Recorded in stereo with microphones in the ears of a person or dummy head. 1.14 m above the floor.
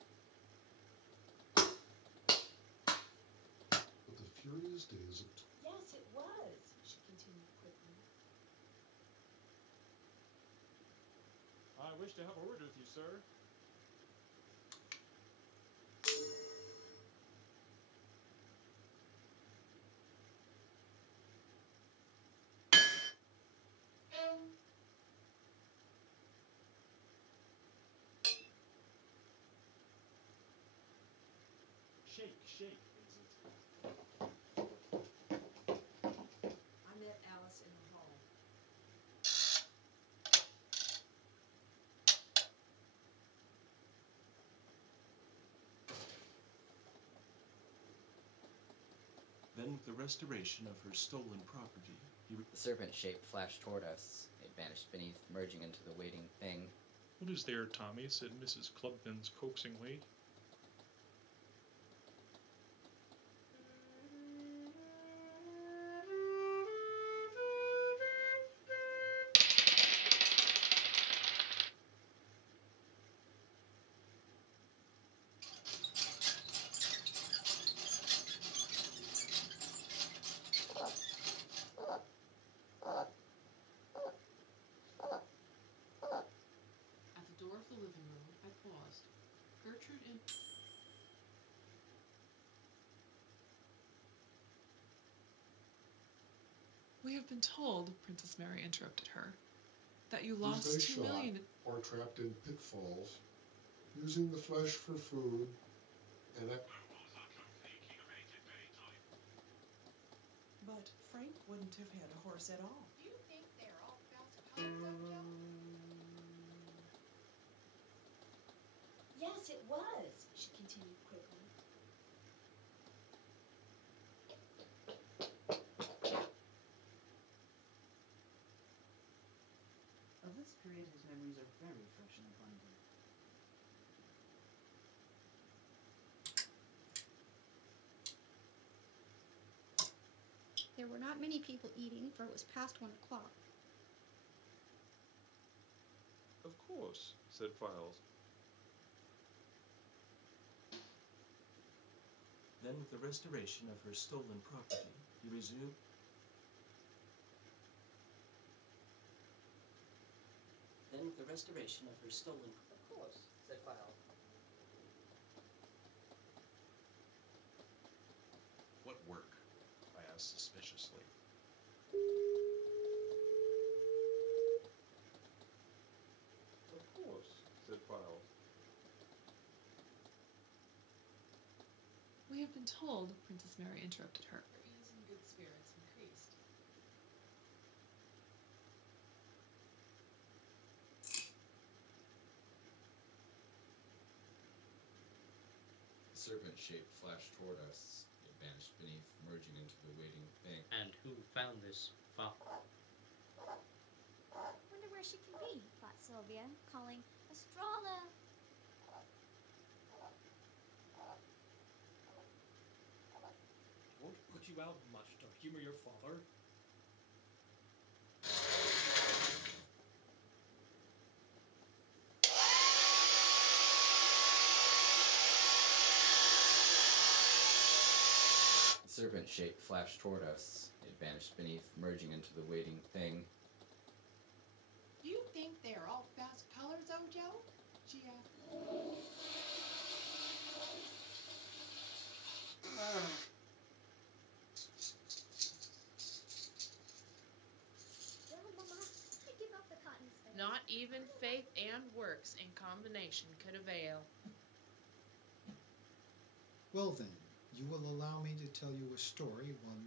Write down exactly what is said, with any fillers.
But the furious days of... Yes, it was, she continued quickly. I wish to have a word with you, sir. Shake, shake, is it? I met Alice in the hall. Then, with the restoration of her stolen property, he... The serpent shape flashed toward us. It vanished beneath, merging into the waiting thing. What is there, Tommy? Said Missus Clubpins coaxingly. Door of the living room, I paused. Gertrude in... We have been told, Princess Mary interrupted her, that you lost two million... or trapped in pitfalls, using the flesh for food, and... A... But Frank wouldn't have had a horse at all. You think they're all false colors, don't you? Yes, it was, she continued quickly. Of this period, his memories are very fresh and abundant. There were not many people eating, for it was past one o'clock. Of course, said Files. Then, with the restoration of her stolen property, he resumed... Then, with the restoration of her stolen... Of course, said Files. What work? I asked suspiciously. Of course, said Files. We have been told, Princess Mary interrupted her. Her ease and good spirits increased. The serpent shape flashed toward us. It vanished beneath, merging into the waiting thing. And who found this fox? Wonder where she can be, thought Sylvia, calling, Estralla! It won't put you out much to humor your father. The serpent shape flashed toward us. It vanished beneath, merging into the waiting thing. You think they're all fast colors, Ojo? She asked. Well, Mama, I give up the cotton space. Not even faith and works in combination could avail. Well then, you will allow me to tell you a story while you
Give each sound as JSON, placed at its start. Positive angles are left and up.
{"t": 1.6, "sound": "a clap", "side_deg": 25, "distance_m": 1.1}
{"t": 4.1, "sound": "a man speaking", "side_deg": 50, "distance_m": 1.6}
{"t": 5.6, "sound": "a woman speaking", "side_deg": -65, "distance_m": 3.0}
{"t": 11.8, "sound": "a man speaking", "side_deg": -80, "distance_m": 0.5}
{"t": 14.7, "sound": "crushing", "side_deg": 65, "distance_m": 0.5}
{"t": 16.0, "sound": "a chime", "side_deg": 45, "distance_m": 1.0}
{"t": 22.7, "sound": "hammering", "side_deg": -65, "distance_m": 2.5}
{"t": 24.1, "sound": "a violin", "side_deg": -55, "distance_m": 3.5}
{"t": 28.2, "sound": "a bell", "side_deg": -35, "distance_m": 0.9}
{"t": 32.1, "sound": "a man speaking", "side_deg": -55, "distance_m": 1.1}
{"t": 33.4, "sound": "running footsteps", "side_deg": -25, "distance_m": 2.0}
{"t": 36.8, "sound": "a woman speaking", "side_deg": 75, "distance_m": 1.6}
{"t": 39.2, "sound": "a camera shutter", "side_deg": -80, "distance_m": 3.0}
{"t": 45.9, "sound": "a gunshot", "side_deg": -80, "distance_m": 2.5}
{"t": 49.5, "sound": "a man speaking", "side_deg": -10, "distance_m": 0.7}
{"t": 52.5, "sound": "a man speaking", "side_deg": 10, "distance_m": 0.7}
{"t": 57.2, "sound": "a man speaking", "side_deg": -5, "distance_m": 0.7}
{"t": 63.5, "sound": "a flute", "side_deg": 50, "distance_m": 1.9}
{"t": 69.3, "sound": "a rattle", "side_deg": -40, "distance_m": 0.5}
{"t": 75.4, "sound": "cutlery clinking", "side_deg": -50, "distance_m": 1.3}
{"t": 80.7, "sound": "a squeak", "side_deg": 20, "distance_m": 0.7}
{"t": 87.2, "sound": "a woman speaking", "side_deg": 75, "distance_m": 1.0}
{"t": 90.3, "sound": "a microwave", "side_deg": -65, "distance_m": 1.7}
{"t": 97.0, "sound": "a woman speaking", "side_deg": -45, "distance_m": 0.7}
{"t": 100.4, "sound": "a man speaking", "side_deg": -70, "distance_m": 3.0}
{"t": 106.7, "sound": "whispering", "side_deg": 0, "distance_m": 0.9}
{"t": 110.6, "sound": "a woman speaking", "side_deg": -60, "distance_m": 1.3}
{"t": 113.0, "sound": "a woman speaking", "side_deg": -70, "distance_m": 2.5}
{"t": 114.6, "sound": "a guitar", "side_deg": 55, "distance_m": 1.3}
{"t": 119.1, "sound": "a woman speaking", "side_deg": -45, "distance_m": 3.0}
{"t": 124.3, "sound": "running footsteps", "side_deg": -50, "distance_m": 1.8}
{"t": 130.2, "sound": "a man speaking", "side_deg": -50, "distance_m": 0.9}
{"t": 136.2, "sound": "crushing", "side_deg": -55, "distance_m": 3.5}
{"t": 140.8, "sound": "a woman speaking", "side_deg": -30, "distance_m": 0.7}
{"t": 146.4, "sound": "a man speaking", "side_deg": -5, "distance_m": 0.6}
{"t": 150.7, "sound": "a snare drum", "side_deg": 25, "distance_m": 1.4}
{"t": 152.6, "sound": "a man speaking", "side_deg": 75, "distance_m": 1.0}
{"t": 154.7, "sound": "a cowbell", "side_deg": -60, "distance_m": 3.0}
{"t": 160.9, "sound": "a man speaking", "side_deg": -70, "distance_m": 2.0}
{"t": 162.7, "sound": "a man speaking", "side_deg": -15, "distance_m": 1.9}
{"t": 168.8, "sound": "a man speaking", "side_deg": 0, "distance_m": 0.8}
{"t": 171.9, "sound": "an alarm", "side_deg": -30, "distance_m": 2.0}
{"t": 176.7, "sound": "a man speaking", "side_deg": -20, "distance_m": 0.9}
{"t": 182.3, "sound": "a woman speaking", "side_deg": -25, "distance_m": 0.5}
{"t": 184.5, "sound": "a woman speaking", "side_deg": -65, "distance_m": 3.0}
{"t": 191.0, "sound": "a crack", "side_deg": 70, "distance_m": 1.6}
{"t": 196.1, "sound": "a man speaking", "side_deg": 60, "distance_m": 1.6}
{"t": 200.7, "sound": "a man speaking", "side_deg": 55, "distance_m": 0.8}
{"t": 202.4, "sound": "a squeak", "side_deg": -10, "distance_m": 1.7}
{"t": 204.7, "sound": "a woman speaking", "side_deg": -15, "distance_m": 0.5}
{"t": 208.8, "sound": "a squeak", "side_deg": -10, "distance_m": 1.4}
{"t": 213.9, "sound": "a man speaking", "side_deg": 40, "distance_m": 0.9}
{"t": 218.2, "sound": "a sliding door", "side_deg": 60, "distance_m": 0.5}
{"t": 222.2, "sound": "a hair dryer", "side_deg": -65, "distance_m": 0.6}
{"t": 228.8, "sound": "a man speaking", "side_deg": -60, "distance_m": 0.8}
{"t": 235.0, "sound": "a woman speaking", "side_deg": -85, "distance_m": 1.9}
{"t": 238.3, "sound": "a toilet flushing", "side_deg": 30, "distance_m": 1.4}
{"t": 242.6, "sound": "a cough", "side_deg": 20, "distance_m": 1.3}
{"t": 244.6, "sound": "a dropped coin", "side_deg": -55, "distance_m": 2.0}
{"t": 248.3, "sound": "a woman speaking", "side_deg": -20, "distance_m": 0.6}
{"t": 250.3, "sound": "a woman speaking", "side_deg": -50, "distance_m": 0.7}
{"t": 254.2, "sound": "a whoosh", "side_deg": -35, "distance_m": 2.5}
{"t": 256.7, "sound": "a man speaking", "side_deg": 50, "distance_m": 0.9}